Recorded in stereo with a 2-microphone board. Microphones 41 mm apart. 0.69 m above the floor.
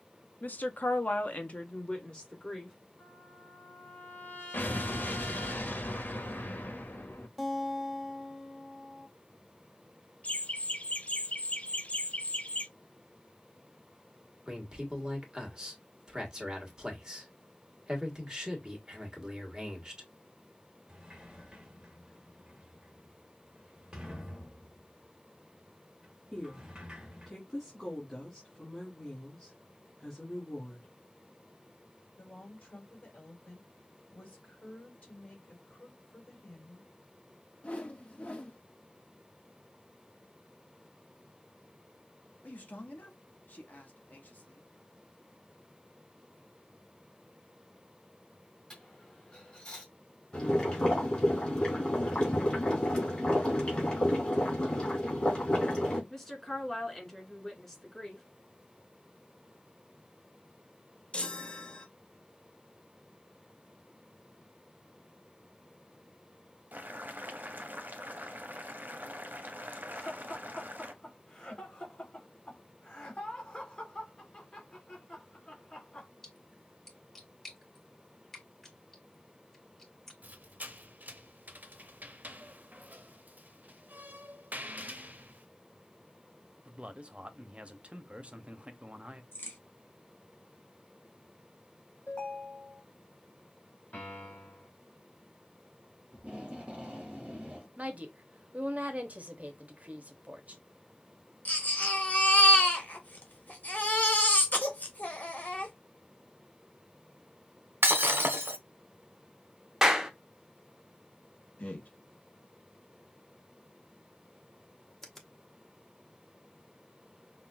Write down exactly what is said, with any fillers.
Mister Carlyle entered and witnessed the grief. Between people like us, threats are out of place. Everything should be amicably arranged. Here, take this gold dust from my wings as a reward. The long trunk of the elephant was curved to make a crook for the hand. Are you strong enough? She asked anxiously. Mister Carlyle entered and witnessed the grief. Blood is hot and he has a temper, something like the one I... My dear, we will not anticipate the decrees of fortune. Eight.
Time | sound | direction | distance
0.4 | a woman speaking | 45° left (ahead or behind) | 0.7 m
3.0 | a trumpet | 65° left (ahead or behind) | 2 m
4.5 | an explosion | 50° left (ahead or behind) | 0.9 m
7.4 | a guitar | centre (ahead or behind) | 0.9 m
10.2 | laughter | 35° left (ahead or behind) | 0.5 m
14.5 | a man speaking | 15° right (ahead or behind) | 1.4 m
20.9 | a sliding door | 20° right (ahead or behind) | 1.2 m
26.3 | a woman speaking | 15° left (ahead or behind) | 1.7 m
32.2 | a woman speaking | 35° left (ahead or behind) | 3.5 m
37.6 | a whoosh | 30° left (ahead or behind) | 0.8 m
42.4 | a man speaking | 45° left (ahead or behind) | 1.2 m
48.7 | a dropped coin | 25° left (ahead or behind) | 2 m
50.3 | boiling | 25° left (ahead or behind) | 2.5 m
56.1 | a woman speaking | 10° left (ahead or behind) | 1.7 m
61.1 | a chime | 25° left (ahead or behind) | 0.6 m
66.7 | boiling | 45° right (ahead or behind) | 0.7 m
69.9 | laughter | 25° left (ahead or behind) | 2.5 m
76.2 | a splash | 10° left (ahead or behind) | 1.7 m
80.2 | a squeak | 45° right (ahead or behind) | 0.6 m
86.7 | a man speaking | 30° right (ahead or behind) | 0.6 m
89.3 | a crack | 55° left (ahead or behind) | 1.4 m
92.1 | a ringtone | 40° left (ahead or behind) | 2 m
93.9 | a piano | 40° left (ahead or behind) | 2.5 m
96.1 | tape being pulled | 25° right (ahead or behind) | 1.6 m
97.8 | a woman speaking | 35° right (ahead or behind) | 0.9 m
101.5 | a baby crying | 45° left (ahead or behind) | 1.2 m
107.8 | breaking glass | 65° right (ahead or behind) | 0.8 m
109.8 | a clap | 15° right (ahead or behind) | 0.7 m
111.6 | a man speaking | 35° left (ahead or behind) | 1.1 m
115.0 | a finger snap | 10° left (ahead or behind) | 0.8 m